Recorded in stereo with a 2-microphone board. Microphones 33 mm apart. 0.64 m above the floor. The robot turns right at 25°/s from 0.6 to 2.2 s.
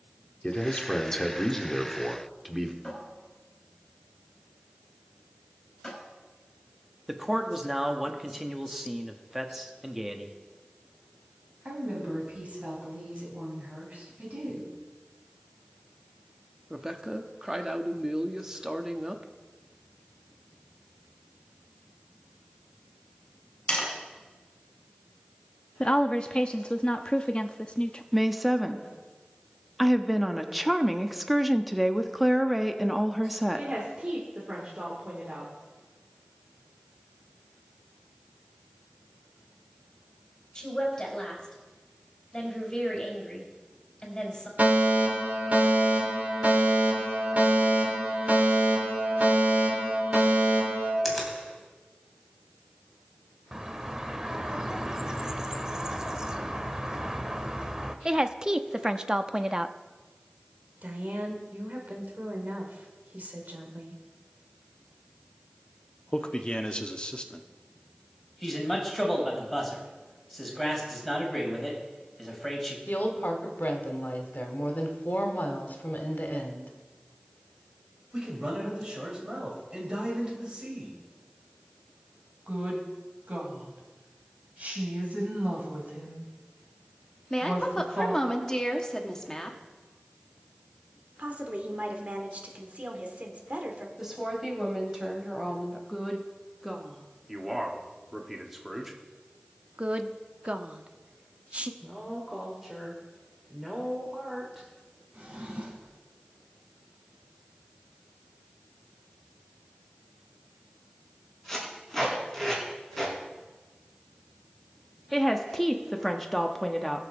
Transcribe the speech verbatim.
Yet his friends had reason therefore to be... The court was now one continual scene of fetes and gaiety. I remember a piece about the Lees at Warmenhurst. I do. Rebecca, cried out Amelia, starting up. But Oliver's patience was not proof against this new... May seventh. I have been on a charming excursion today with Clara Ray and all her set. It has teeth, the French doll pointed out. She wept at last, then grew very angry, and then some... It has teeth, the French doll pointed out. Diane, you have been through enough, he said gently. Hook began as his assistant. She's in much trouble about the buzzard. Says Grass does not agree with it, is afraid she... The old park of Branton lies there, more than four miles from end to end. We can run it at the shark's mouth and dive into the sea. Good God. She is in love with him. May I pop up for a moment, dear, said Miss Mapp. Possibly he might have managed to conceal his sins better from... The swarthy woman turned her almond. Good God. You are, repeated Scrooge. Good God. She... No culture, no art. It has teeth, the French doll pointed out.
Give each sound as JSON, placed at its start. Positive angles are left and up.
{"t": 0.4, "sound": "a man speaking", "azimuth_deg": 145, "distance_m": 1.4}
{"t": 2.8, "sound": "a cupboard door", "side_deg": 15, "distance_m": 5.0}
{"t": 7.1, "sound": "a man speaking", "side_deg": -10, "distance_m": 1.1}
{"t": 11.7, "sound": "a woman speaking", "side_deg": -50, "distance_m": 5.0}
{"t": 16.7, "sound": "a woman speaking", "side_deg": -20, "distance_m": 1.0}
{"t": 23.7, "sound": "tapping", "side_deg": 30, "distance_m": 3.0}
{"t": 25.8, "sound": "a woman speaking", "side_deg": 30, "distance_m": 0.5}
{"t": 28.1, "sound": "a woman speaking", "side_deg": -5, "distance_m": 0.7}
{"t": 33.5, "sound": "a woman speaking", "side_deg": -35, "distance_m": 2.0}
{"t": 40.5, "sound": "a woman speaking", "side_deg": 20, "distance_m": 4.0}
{"t": 44.6, "sound": "a fire alarm", "side_deg": -50, "distance_m": 3.5}
{"t": 51.0, "sound": "a finger snap", "side_deg": 5, "distance_m": 2.5}
{"t": 53.5, "sound": "a bird", "side_deg": -20, "distance_m": 0.7}
{"t": 58.0, "sound": "a woman speaking", "side_deg": -25, "distance_m": 0.5}
{"t": 60.8, "sound": "a woman speaking", "side_deg": -65, "distance_m": 2.0}
{"t": 66.1, "sound": "a man speaking", "side_deg": 30, "distance_m": 0.9}
{"t": 68.4, "sound": "a man speaking", "side_deg": 0, "distance_m": 3.0}
{"t": 72.9, "sound": "a woman speaking", "side_deg": 70, "distance_m": 1.7}
{"t": 78.1, "sound": "a man speaking", "side_deg": -25, "distance_m": 4.0}
{"t": 82.5, "sound": "a woman speaking", "side_deg": -50, "distance_m": 3.5}
{"t": 87.3, "sound": "a woman speaking", "side_deg": 20, "distance_m": 1.3}
{"t": 91.2, "sound": "a woman speaking", "side_deg": -50, "distance_m": 1.8}
{"t": 94.0, "sound": "a woman speaking", "side_deg": -10, "distance_m": 3.0}
{"t": 95.9, "sound": "a woman speaking", "side_deg": -5, "distance_m": 1.1}
{"t": 97.3, "sound": "a man speaking", "side_deg": -10, "distance_m": 1.7}
{"t": 99.8, "sound": "a woman speaking", "side_deg": -40, "distance_m": 0.8}
{"t": 101.8, "sound": "a woman speaking", "side_deg": -5, "distance_m": 2.0}
{"t": 105.1, "sound": "a drawer", "side_deg": -55, "distance_m": 4.5}
{"t": 111.5, "sound": "tape being pulled", "side_deg": 5, "distance_m": 4.5}
{"t": 115.1, "sound": "a woman speaking", "side_deg": 5, "distance_m": 0.8}